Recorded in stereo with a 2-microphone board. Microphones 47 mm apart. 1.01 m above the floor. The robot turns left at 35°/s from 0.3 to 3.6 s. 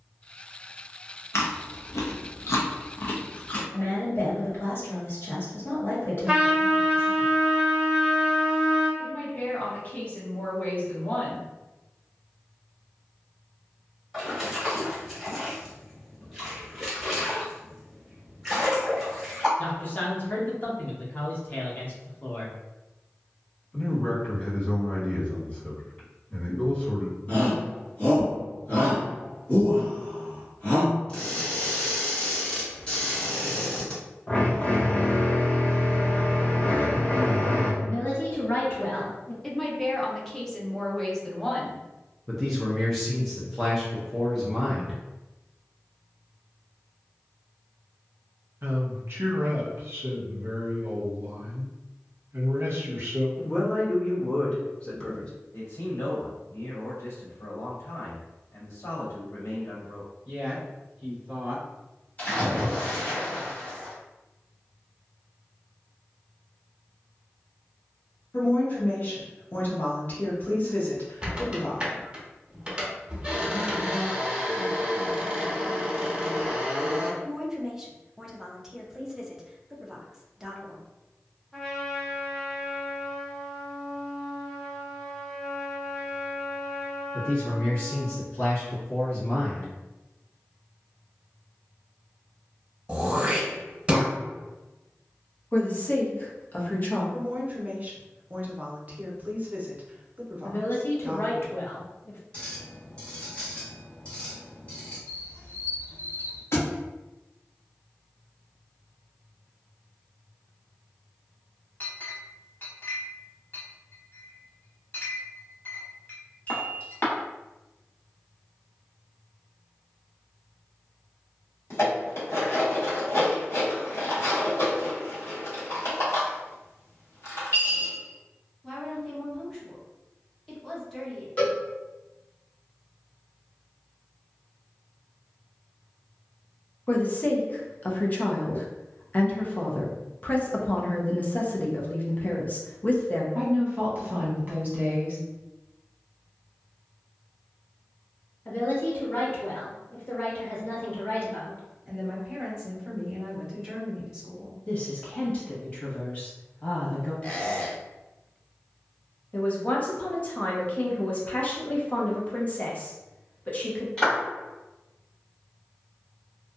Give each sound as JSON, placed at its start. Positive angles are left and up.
{"t": 1.3, "sound": "chewing", "side_deg": 70, "distance_m": 0.5}
{"t": 3.7, "sound": "a woman speaking", "side_deg": 55, "distance_m": 1.2}
{"t": 6.3, "sound": "a trumpet", "side_deg": -15, "distance_m": 0.6}
{"t": 9.0, "sound": "a woman speaking", "side_deg": 35, "distance_m": 1.1}
{"t": 14.1, "sound": "a splash", "side_deg": -5, "distance_m": 1.2}
{"t": 19.6, "sound": "a man speaking", "side_deg": 40, "distance_m": 0.8}
{"t": 23.7, "sound": "a man speaking", "side_deg": 30, "distance_m": 1.8}
{"t": 27.3, "sound": "a shout", "side_deg": 40, "distance_m": 1.6}
{"t": 31.1, "sound": "crushing", "side_deg": 25, "distance_m": 1.1}
{"t": 34.3, "sound": "a drill", "side_deg": 30, "distance_m": 0.6}
{"t": 37.8, "sound": "a woman speaking", "side_deg": 60, "distance_m": 1.4}
{"t": 39.4, "sound": "a woman speaking", "side_deg": 10, "distance_m": 0.6}
{"t": 42.3, "sound": "a man speaking", "side_deg": 5, "distance_m": 0.6}
{"t": 48.6, "sound": "a man speaking", "side_deg": -60, "distance_m": 0.7}
{"t": 53.4, "sound": "a man speaking", "side_deg": 25, "distance_m": 1.0}
{"t": 55.5, "sound": "a man speaking", "side_deg": 70, "distance_m": 1.1}
{"t": 60.2, "sound": "a woman speaking", "side_deg": -10, "distance_m": 1.2}
{"t": 62.2, "sound": "a splash", "side_deg": 30, "distance_m": 1.7}
{"t": 68.3, "sound": "a woman speaking", "side_deg": 45, "distance_m": 0.8}
{"t": 71.2, "sound": "a squeak", "side_deg": -25, "distance_m": 0.7}
{"t": 77.2, "sound": "a woman speaking", "side_deg": -10, "distance_m": 0.6}
{"t": 81.5, "sound": "a trumpet", "side_deg": 5, "distance_m": 0.7}
{"t": 87.1, "sound": "a man speaking", "side_deg": 50, "distance_m": 1.4}
{"t": 92.9, "sound": "throat clearing", "side_deg": -25, "distance_m": 0.9}
{"t": 95.5, "sound": "a woman speaking", "side_deg": 40, "distance_m": 0.8}
{"t": 97.1, "sound": "a woman speaking", "side_deg": -35, "distance_m": 0.6}
{"t": 100.4, "sound": "a woman speaking", "side_deg": 60, "distance_m": 0.6}
{"t": 102.3, "sound": "a clink", "side_deg": 25, "distance_m": 1.8}
{"t": 105.1, "sound": "a squeak", "side_deg": 80, "distance_m": 1.1}
{"t": 106.5, "sound": "a thud", "side_deg": 65, "distance_m": 0.8}
{"t": 111.8, "sound": "a clink", "side_deg": 50, "distance_m": 0.9}
{"t": 116.5, "sound": "a chime", "side_deg": 30, "distance_m": 1.7}
{"t": 121.7, "sound": "dishes clattering", "side_deg": 80, "distance_m": 1.2}
{"t": 128.6, "sound": "a woman speaking", "side_deg": 5, "distance_m": 1.2}
{"t": 131.4, "sound": "a cowbell", "side_deg": 30, "distance_m": 1.2}
{"t": 136.9, "sound": "a woman speaking", "side_deg": 35, "distance_m": 0.5}
{"t": 143.3, "sound": "a woman speaking", "side_deg": -40, "distance_m": 1.1}
{"t": 148.4, "sound": "a woman speaking", "side_deg": 50, "distance_m": 0.9}
{"t": 151.8, "sound": "a woman speaking", "side_deg": -15, "distance_m": 1.1}
{"t": 154.7, "sound": "a woman speaking", "side_deg": 30, "distance_m": 1.0}
{"t": 157.2, "sound": "a squeak", "side_deg": 30, "distance_m": 0.5}
{"t": 159.3, "sound": "a man speaking", "side_deg": 35, "distance_m": 0.6}
{"t": 164.0, "sound": "a clap", "side_deg": 15, "distance_m": 1.7}